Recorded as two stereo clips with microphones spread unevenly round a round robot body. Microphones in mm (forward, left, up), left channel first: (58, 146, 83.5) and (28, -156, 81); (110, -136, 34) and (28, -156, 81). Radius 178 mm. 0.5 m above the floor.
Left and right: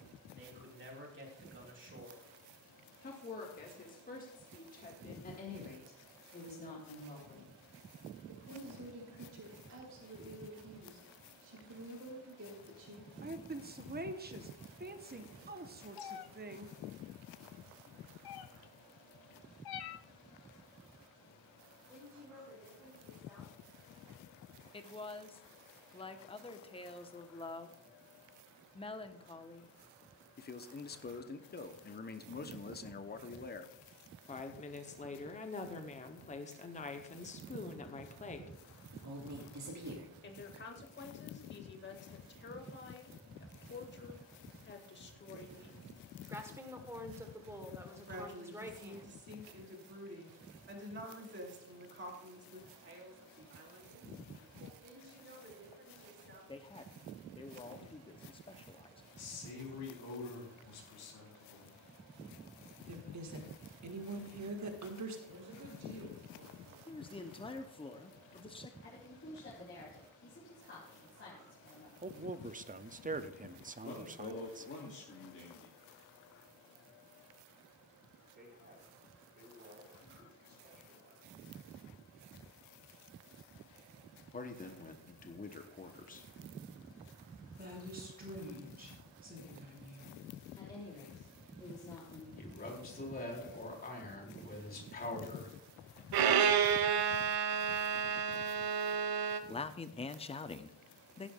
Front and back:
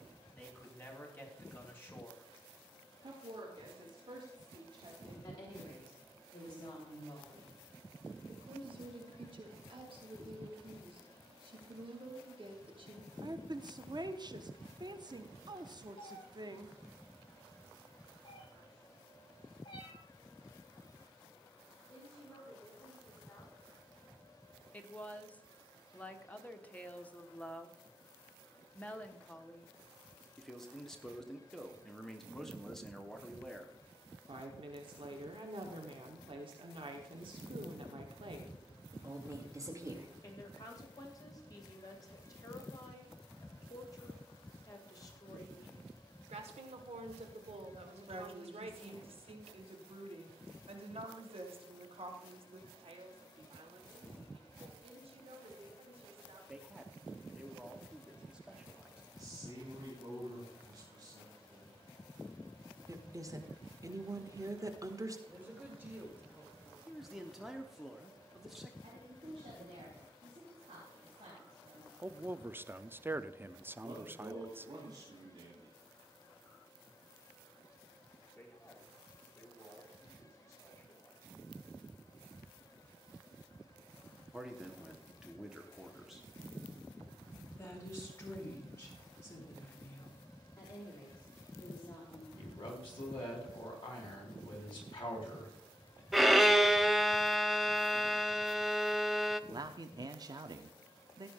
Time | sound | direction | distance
0.4 | a man speaking | 45° right | 3.5 m
3.0 | a woman speaking | 140° left | 1.9 m
5.2 | a woman speaking | 25° left | 3.5 m
8.3 | a woman speaking | 135° right | 5 m
13.2 | a woman speaking | 110° right | 1.1 m
16.0 | a cat meowing | 80° left | 0.8 m
21.9 | a woman speaking | 15° right | 6 m
24.7 | a woman speaking | 20° left | 1.3 m
30.4 | a man speaking | 45° left | 1.1 m
34.3 | a woman speaking | 145° left | 1.0 m
38.9 | a woman speaking | 95° right | 2.5 m
40.2 | a woman speaking | 30° left | 2 m
46.3 | a woman speaking | 175° right | 1.5 m
48.1 | a woman speaking | 150° right | 3 m
52.8 | a woman speaking | 150° right | 3.5 m
54.8 | a woman speaking | 150° right | 5 m
56.5 | a man speaking | 40° left | 0.9 m
59.1 | a man speaking | 125° left | 4 m
62.9 | a woman speaking | 100° right | 1.8 m
65.3 | a woman speaking | 80° right | 3 m
66.9 | a man speaking | 30° left | 1.0 m
68.8 | a woman speaking | 140° left | 3.5 m
72.0 | a man speaking | 60° right | 0.7 m
73.8 | a man speaking | 130° left | 2 m
78.3 | a man speaking | 35° right | 5 m
84.3 | a man speaking | 50° left | 1.1 m
87.6 | a woman speaking | 35° right | 7.5 m
90.6 | a woman speaking | 10° left | 3 m
92.4 | a man speaking | 25° left | 4.5 m
96.1 | a violin | 85° right | 0.8 m
99.5 | a man speaking | 135° left | 0.7 m